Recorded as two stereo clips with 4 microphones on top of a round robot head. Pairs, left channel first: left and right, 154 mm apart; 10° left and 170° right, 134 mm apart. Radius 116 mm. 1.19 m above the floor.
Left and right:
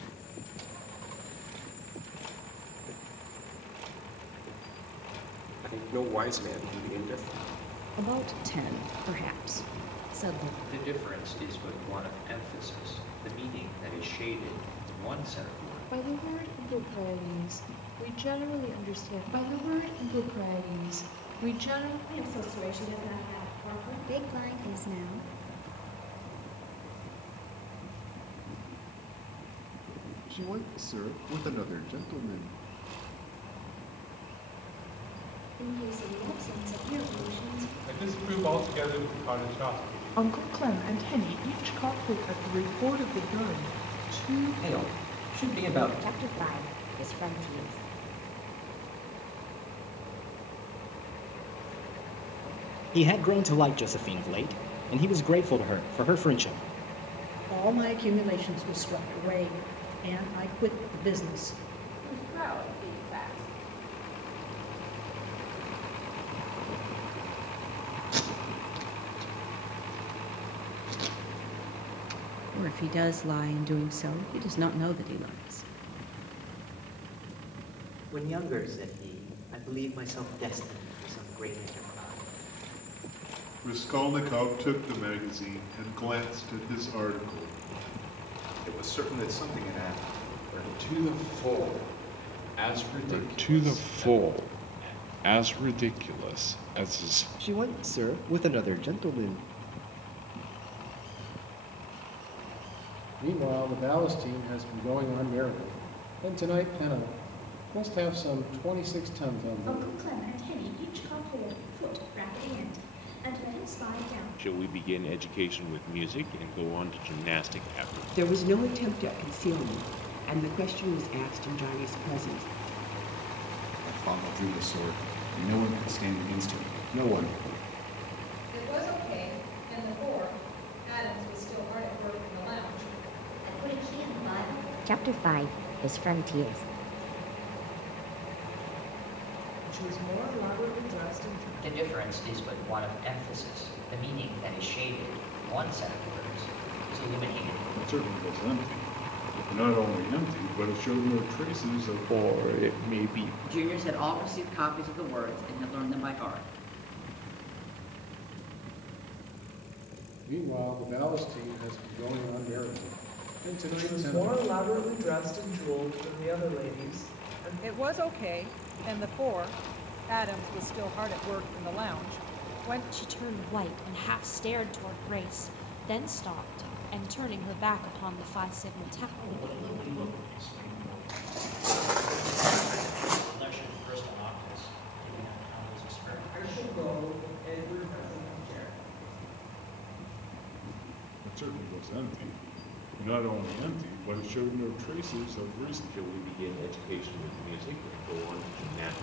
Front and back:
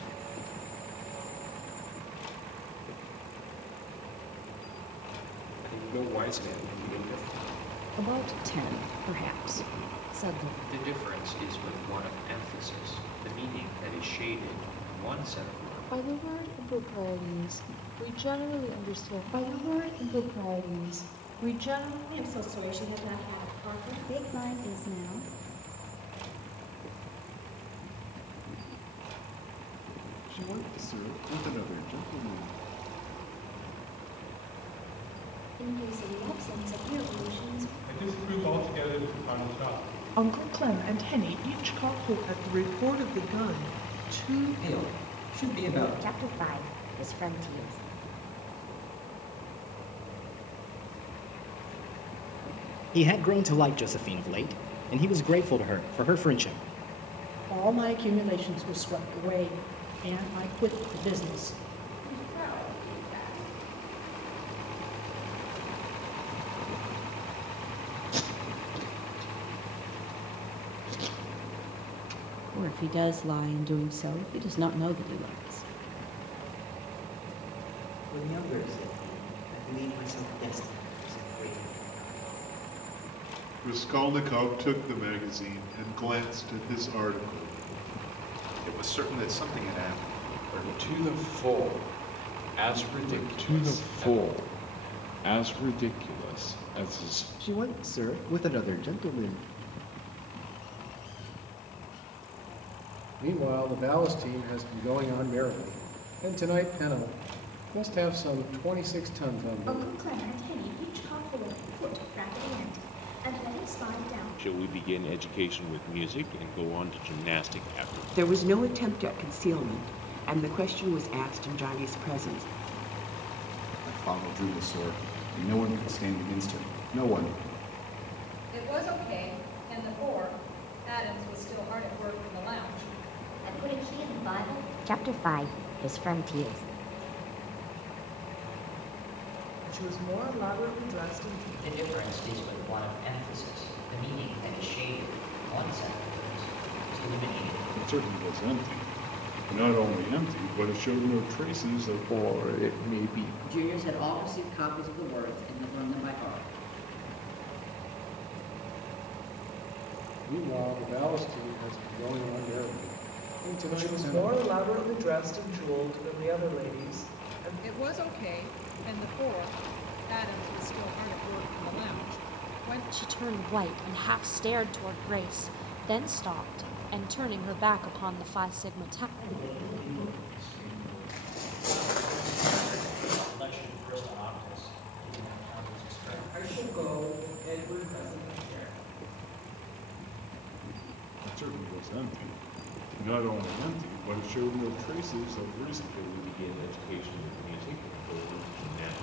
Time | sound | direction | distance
5.6 | a man speaking | 20° right | 2.5 m
8.0 | a woman speaking | 130° right | 0.6 m
10.6 | a man speaking | 175° left | 3 m
15.9 | a woman speaking | 65° left | 0.9 m
19.3 | a woman speaking | 95° right | 1.5 m
22.1 | a woman speaking | 150° left | 6 m
24.1 | a woman speaking | 65° right | 1.2 m
30.3 | a man speaking | 30° right | 1.4 m
35.6 | a woman speaking | 125° right | 3.5 m
37.9 | a man speaking | 30° right | 6.5 m
40.2 | a woman speaking | 175° left | 1.4 m
42.3 | a woman speaking | 160° right | 1.4 m
44.6 | a man speaking | 15° right | 3 m
46.0 | a woman speaking | 145° right | 1.9 m
52.9 | a man speaking | 40° left | 0.8 m
57.5 | a woman speaking | 120° right | 1.9 m
62.0 | a woman speaking | 20° right | 2.5 m
68.1 | tape being pulled | 115° right | 0.9 m
72.5 | a woman speaking | 115° right | 0.8 m
78.1 | a man speaking | 30° right | 4 m
83.6 | a man speaking | 175° right | 2.5 m
88.7 | a man speaking | 165° left | 2.5 m
90.5 | a man speaking | 155° left | 3 m
93.1 | a man speaking | 45° right | 0.6 m
97.4 | a man speaking | 45° right | 1.0 m
103.2 | a man speaking | 150° right | 1.8 m
109.7 | a woman speaking | 135° right | 4.5 m
114.4 | a man speaking | 50° left | 0.6 m
118.2 | a woman speaking | 120° left | 1.6 m
123.9 | a man speaking | 55° right | 2 m
128.5 | a woman speaking | 145° right | 7 m
133.4 | a woman speaking | 140° right | 7 m
134.9 | a woman speaking | 85° right | 0.5 m
139.7 | a woman speaking | 135° right | 3.5 m
141.5 | a man speaking | 45° right | 8 m
147.8 | a man speaking | 175° left | 1.7 m
152.1 | a man speaking | 55° right | 0.9 m
153.4 | a woman speaking | 10° right | 3 m
160.3 | a man speaking | 120° right | 3 m
163.7 | a woman speaking | 175° right | 5 m
167.6 | a woman speaking | 10° right | 0.8 m
172.9 | a woman speaking | 140° left | 0.7 m
179.2 | a man speaking | 35° right | 8 m
181.1 | footsteps | 40° right | 3.5 m
183.3 | a man speaking | 95° right | 8 m
186.3 | a woman speaking | 170° left | 6.5 m
191.2 | a man speaking | 135° right | 1.8 m
195.9 | a man speaking | 25° right | 3 m